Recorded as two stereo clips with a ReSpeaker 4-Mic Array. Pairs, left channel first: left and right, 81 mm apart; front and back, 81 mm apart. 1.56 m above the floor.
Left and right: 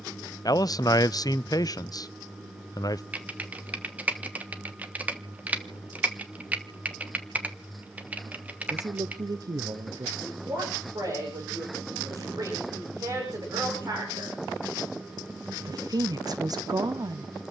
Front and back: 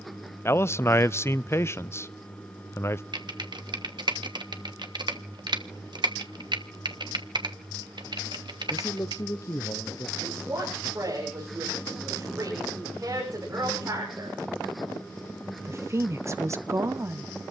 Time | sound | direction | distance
0.5 | a man speaking | 55° left | 0.5 m
3.1 | typing on a keyboard | 160° right | 1.4 m
8.7 | a man speaking | 50° right | 0.8 m
10.2 | a woman speaking | 125° right | 9 m
15.7 | a woman speaking | 125° right | 1.2 m